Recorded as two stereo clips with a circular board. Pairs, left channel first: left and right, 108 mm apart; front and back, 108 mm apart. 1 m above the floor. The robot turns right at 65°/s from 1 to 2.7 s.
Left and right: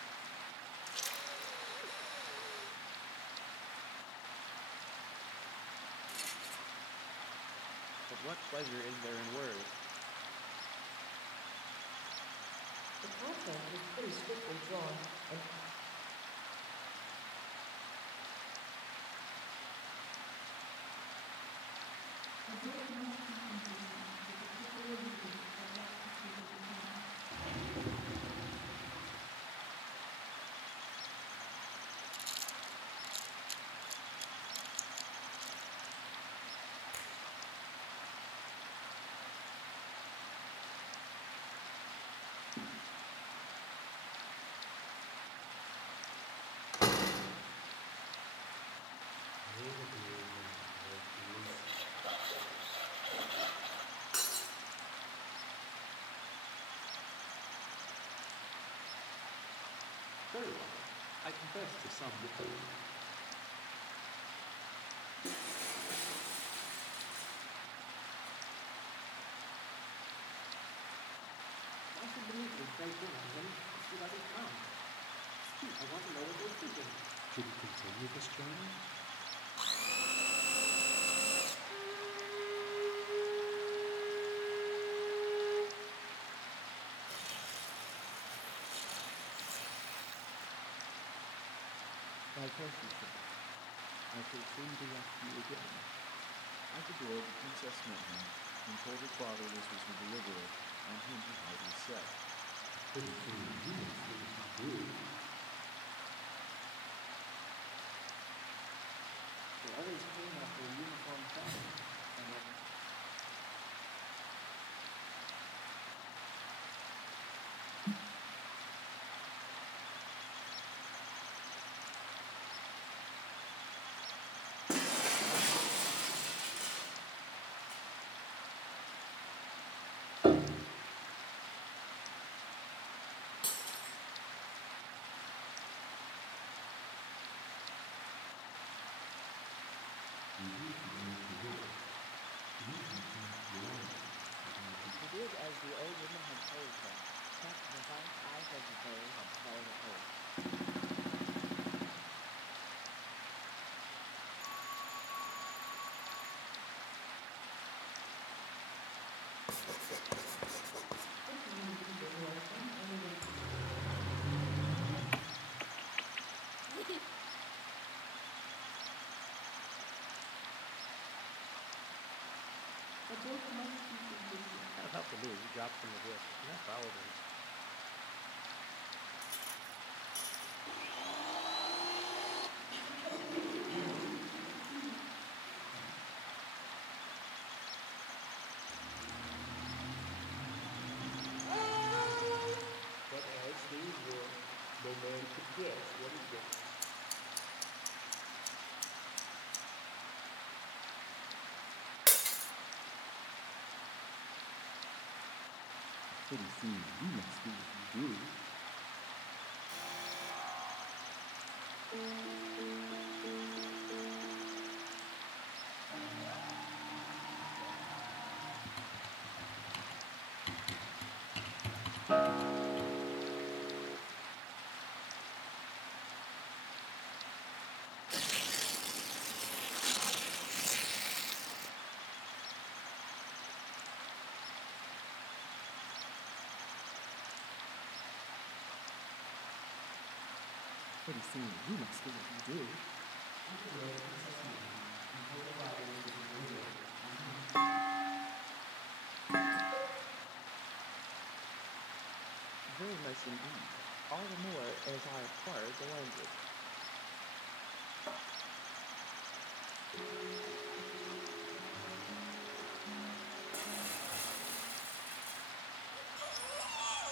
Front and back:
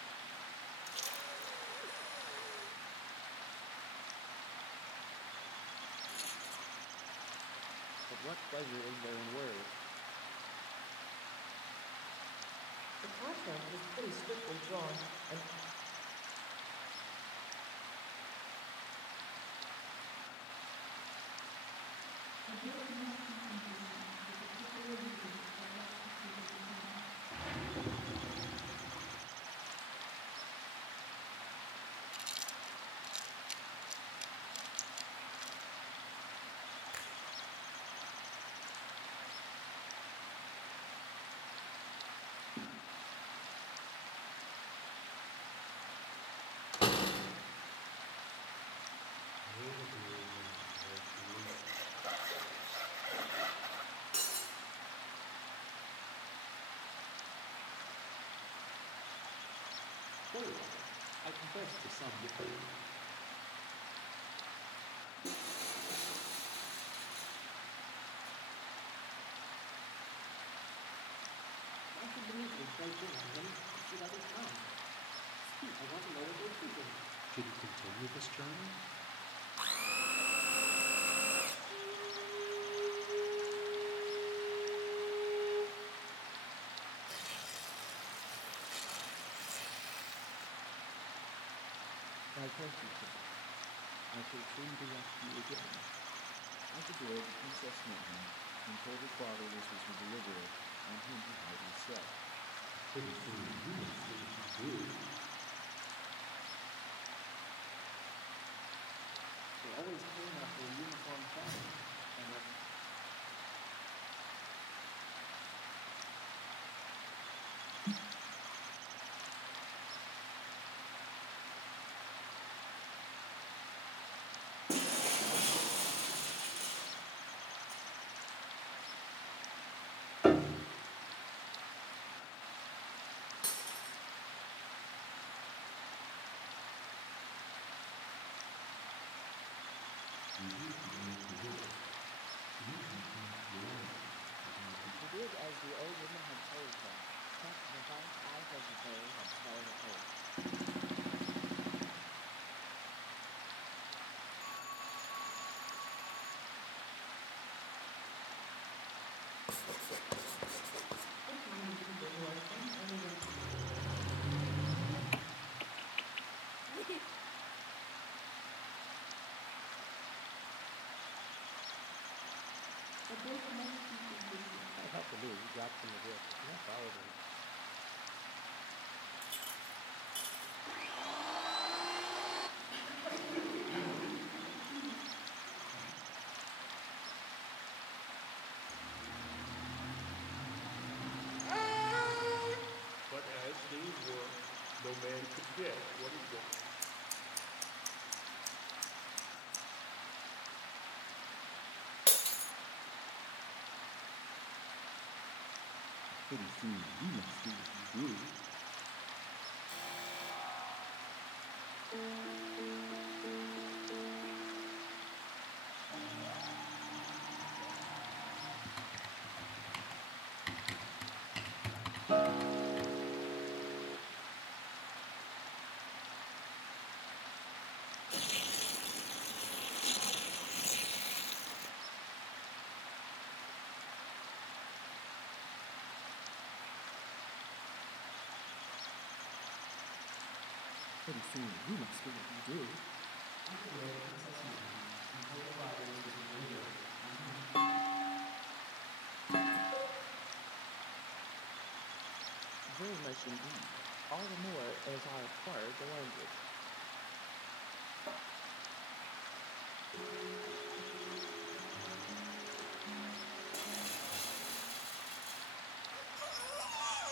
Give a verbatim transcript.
But what pleasure is there in words? The content is pretty strictly drawn and very well. I confess to some difficulty. I should believe me break in on them should others come. I want to know what they're thinking. Should we continue this journey? I thank you for that. I shall soon be after you again. At the door, the princess met him, and told her father this was the deliverer, on whom he hardly said. Pretty clear you know what you do. The others came after a uniform fashion, and that He did as the old woman had told him, kept the white eyes as the boy had told her. I'd help to lose. He dropped from the vehicle. And I followed him. But as things were, no man could guess what is it. Pretty soon, you must do what you do. Pretty soon, you must do what you do. Very much indeed. All the more as I acquired the language.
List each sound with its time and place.
0.9 s a splash: 175° left, 2 m; by 1.6 s 145° right, 2 m
6.1 s a rattle: 5° left, 0.9 m
8.1 s a man speaking: 15° left, 1.0 m
13.0 s a woman speaking: 115° right, 3 m
22.5 s a woman speaking: 175° left, 10 m
27.3 s a whoosh: 100° right, 1.2 m
32.1 s chewing: 100° right, 1.0 m
36.9 s a finger snap: 100° right, 5 m
42.6 s a thud: 100° right, 3 m
46.7 s a door slam: 35° left, 1.9 m
49.4 s a man speaking: 155° right, 3.5 m
51.5 s a squeak: 120° right, 3.5 m
54.1 s breaking glass: 175° right, 6 m
60.3 s a man speaking: 175° right, 2.5 m
62.4 s a piano: 125° right, 3 m
65.2 s breaking glass: 20° left, 6 m
71.9 s a man speaking: 35° left, 2.5 m
77.3 s a man speaking: 85° left, 1.9 m
79.6 s a blender: 110° left, 2 m
81.7 s a violin: 170° right, 2 m
87.1 s tearing paper: 95° right, 2 m
92.3 s a man speaking: 155° left, 1.2 m
96.7 s a man speaking: 5° left, 1.3 m
102.8 s a woman speaking: 120° right, 3.5 m
109.6 s a man speaking: 60° right, 2.5 m
111.4 s a whoosh: 50° right, 4 m
117.8 s a snare drum: 145° right, 0.8 m
124.7 s breaking glass: 170° right, 6 m
130.2 s a piano: 90° right, 0.6 m
133.4 s breaking glass: 50° left, 3.5 m
140.4 s a man speaking: 15° left, 8 m
145.0 s a man speaking: 145° left, 1.0 m
150.4 s a gunshot: 150° left, 1.3 m
154.4 s a phone ringing: 30° left, 3.5 m
159.5 s writing: 40° left, 1.8 m
161.3 s a woman speaking: 75° right, 5 m
163.2 s a siren: 150° right, 3 m; by 165.0 s 155° right, 4.5 m
165.1 s a crack: 15° left, 0.6 m
166.7 s a giggle: 65° left, 0.9 m
173.1 s a woman speaking: 10° right, 3 m
174.8 s a man speaking: 175° right, 0.8 m
179.2 s a clink: 145° left, 1.9 m
180.7 s a blender: 95° left, 1.4 m
182.6 s throat clearing: 75° right, 7 m
188.7 s a siren: 50° right, 2.5 m; by 192.6 s 90° right, 4 m
193.1 s a man speaking: 80° left, 3 m
196.5 s scissors: 120° left, 2.5 m
202.1 s breaking glass: straight ahead, 1.2 m
206.1 s a woman speaking: 175° right, 1.1 m
209.7 s an alarm: 35° right, 6 m
211.9 s a piano: 105° right, 1.7 m
215.9 s a clap: straight ahead, 9 m
218.7 s typing on a keyboard: 95° left, 2.5 m
222.1 s a guitar: 165° right, 0.9 m
228.1 s tearing paper: 5° left, 0.6 m
240.9 s a woman speaking: 30° right, 1.2 m
243.5 s a man speaking: 130° right, 8 m
247.6 s a clunk: 25° right, 1.0 m
249.7 s a cowbell: 45° right, 6 m
252.7 s a woman speaking: 40° left, 1.0 m
258.1 s a cupboard door: 175° right, 1.0 m
259.9 s a guitar: 155° right, 4.5 m
263.5 s breaking glass: 20° right, 3 m
265.9 s a baby crying: 55° left, 3.5 m